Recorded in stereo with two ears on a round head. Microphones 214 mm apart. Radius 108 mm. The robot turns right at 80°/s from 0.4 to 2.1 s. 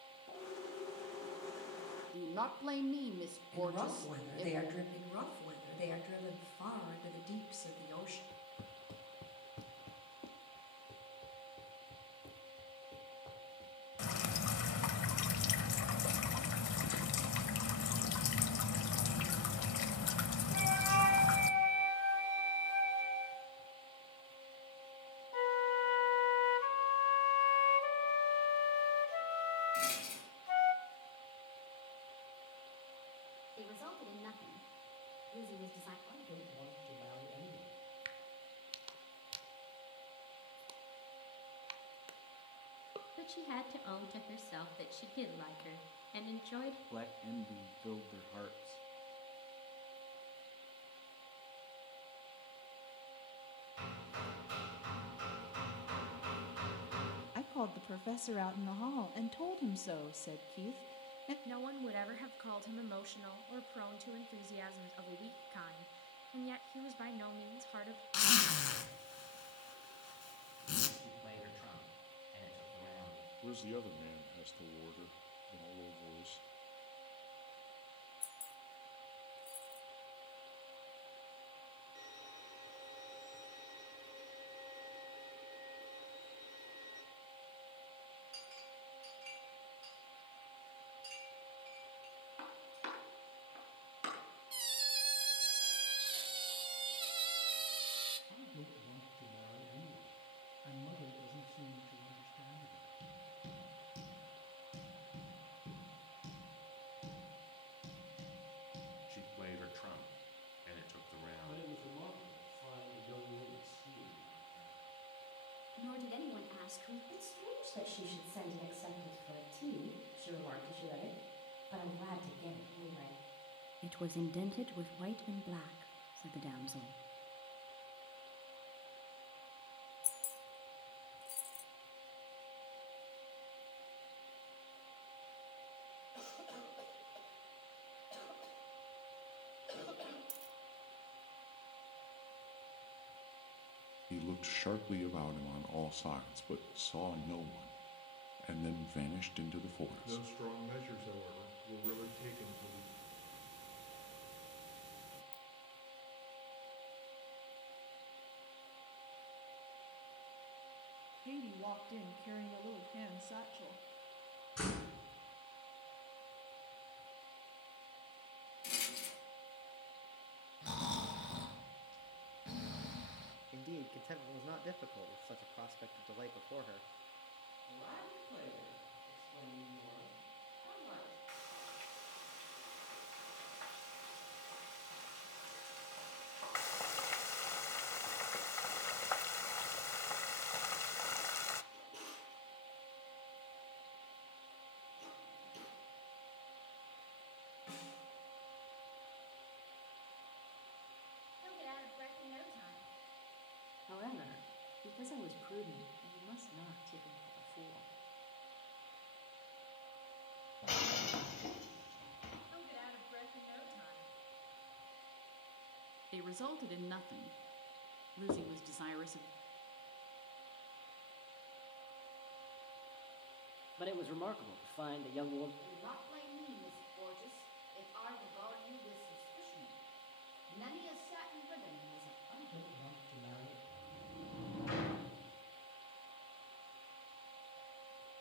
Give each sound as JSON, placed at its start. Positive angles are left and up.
{"t": 0.3, "sound": "a pop", "side_deg": -50, "distance_m": 6.0}
{"t": 2.1, "sound": "a woman speaking", "side_deg": -20, "distance_m": 0.9}
{"t": 3.5, "sound": "a woman speaking", "side_deg": 0, "distance_m": 5.0}
{"t": 4.9, "sound": "a woman speaking", "side_deg": 75, "distance_m": 3.5}
{"t": 8.3, "sound": "footsteps", "side_deg": 55, "distance_m": 1.2}
{"t": 14.0, "sound": "dripping", "side_deg": 70, "distance_m": 0.9}
{"t": 20.5, "sound": "a flute", "side_deg": -50, "distance_m": 2.5}
{"t": 25.3, "sound": "a flute", "side_deg": 55, "distance_m": 1.3}
{"t": 29.7, "sound": "a rattle", "side_deg": 35, "distance_m": 5.5}
{"t": 33.6, "sound": "a woman speaking", "side_deg": -10, "distance_m": 2.5}
{"t": 36.1, "sound": "a man speaking", "side_deg": 25, "distance_m": 3.0}
{"t": 38.0, "sound": "a crack", "side_deg": -20, "distance_m": 0.6}
{"t": 43.2, "sound": "a woman speaking", "side_deg": 45, "distance_m": 1.3}
{"t": 46.9, "sound": "a man speaking", "side_deg": 5, "distance_m": 0.9}
{"t": 53.8, "sound": "hammering", "side_deg": -55, "distance_m": 2.5}
{"t": 57.4, "sound": "a woman speaking", "side_deg": 25, "distance_m": 0.6}
{"t": 61.5, "sound": "a woman speaking", "side_deg": -50, "distance_m": 0.7}
{"t": 68.1, "sound": "a zipper", "side_deg": 70, "distance_m": 1.8}
{"t": 71.0, "sound": "a man speaking", "side_deg": 5, "distance_m": 4.5}
{"t": 73.4, "sound": "a man speaking", "side_deg": 25, "distance_m": 0.7}
{"t": 78.2, "sound": "keys jangling", "side_deg": 25, "distance_m": 0.7}
{"t": 82.0, "sound": "a violin", "side_deg": -15, "distance_m": 2.5}
{"t": 88.3, "sound": "a clink", "side_deg": -30, "distance_m": 5.5}
{"t": 94.5, "sound": "a squeak", "side_deg": -20, "distance_m": 0.6}
{"t": 98.3, "sound": "a man speaking", "side_deg": 45, "distance_m": 5.5}
{"t": 103.0, "sound": "tapping", "side_deg": -25, "distance_m": 7.0}
{"t": 109.1, "sound": "a man speaking", "side_deg": 55, "distance_m": 1.7}
{"t": 111.5, "sound": "a man speaking", "side_deg": 15, "distance_m": 5.5}
{"t": 115.8, "sound": "a woman speaking", "side_deg": 55, "distance_m": 1.9}
{"t": 117.1, "sound": "a woman speaking", "side_deg": -10, "distance_m": 4.5}
{"t": 123.8, "sound": "a woman speaking", "side_deg": -5, "distance_m": 0.8}
{"t": 130.0, "sound": "keys jangling", "side_deg": 45, "distance_m": 0.6}
{"t": 136.1, "sound": "a cough", "side_deg": 5, "distance_m": 5.5}
{"t": 140.3, "sound": "a dropped coin", "side_deg": -70, "distance_m": 0.8}
{"t": 144.1, "sound": "a man speaking", "side_deg": 25, "distance_m": 0.7}
{"t": 150.0, "sound": "a man speaking", "side_deg": -35, "distance_m": 2.5}
{"t": 151.8, "sound": "a hiss", "side_deg": -50, "distance_m": 1.2}
{"t": 155.3, "sound": "a ringtone", "side_deg": 40, "distance_m": 2.0}
{"t": 161.2, "sound": "a woman speaking", "side_deg": -35, "distance_m": 1.1}
{"t": 164.6, "sound": "a door slam", "side_deg": 5, "distance_m": 6.0}
{"t": 168.6, "sound": "a rattle", "side_deg": 40, "distance_m": 1.6}
{"t": 170.6, "sound": "snoring", "side_deg": -5, "distance_m": 3.5}
{"t": 173.5, "sound": "a man speaking", "side_deg": -35, "distance_m": 0.6}
{"t": 177.7, "sound": "a woman speaking", "side_deg": -40, "distance_m": 4.5}
{"t": 181.3, "sound": "frying", "side_deg": -30, "distance_m": 4.5}
{"t": 186.6, "sound": "frying", "side_deg": 10, "distance_m": 0.6}
{"t": 191.7, "sound": "a drawer", "side_deg": -30, "distance_m": 7.5}
{"t": 197.7, "sound": "a snare drum", "side_deg": 45, "distance_m": 5.0}
{"t": 201.4, "sound": "a woman speaking", "side_deg": -20, "distance_m": 3.5}
{"t": 203.9, "sound": "a woman speaking", "side_deg": 10, "distance_m": 1.5}
{"t": 210.6, "sound": "breaking glass", "side_deg": 30, "distance_m": 1.8}
{"t": 212.5, "sound": "a woman speaking", "side_deg": 60, "distance_m": 3.5}
{"t": 216.1, "sound": "a woman speaking", "side_deg": -55, "distance_m": 0.7}
{"t": 218.3, "sound": "knocking", "side_deg": 65, "distance_m": 0.8}
{"t": 223.8, "sound": "a man speaking", "side_deg": 5, "distance_m": 1.1}
{"t": 225.6, "sound": "a woman speaking", "side_deg": -25, "distance_m": 3.5}
{"t": 232.3, "sound": "a man speaking", "side_deg": 35, "distance_m": 3.5}
{"t": 233.7, "sound": "a sliding door", "side_deg": 15, "distance_m": 6.5}